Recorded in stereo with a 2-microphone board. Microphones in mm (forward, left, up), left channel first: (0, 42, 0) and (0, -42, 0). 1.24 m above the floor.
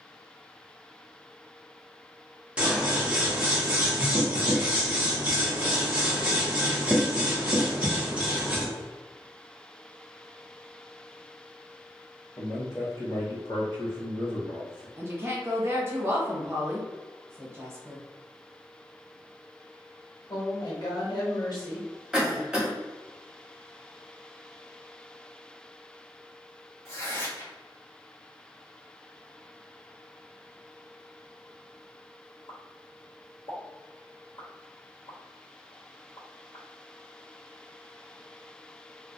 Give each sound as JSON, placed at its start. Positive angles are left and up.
{"t": 2.6, "sound": "scissors", "side_deg": -15, "distance_m": 0.9}
{"t": 12.4, "sound": "a man speaking", "side_deg": 40, "distance_m": 0.8}
{"t": 15.0, "sound": "a woman speaking", "side_deg": -30, "distance_m": 0.9}
{"t": 20.3, "sound": "a woman speaking", "side_deg": 40, "distance_m": 1.3}
{"t": 22.1, "sound": "a cough", "side_deg": -10, "distance_m": 1.1}
{"t": 26.9, "sound": "tearing paper", "side_deg": 30, "distance_m": 0.9}
{"t": 32.5, "sound": "a pop", "side_deg": 60, "distance_m": 0.9}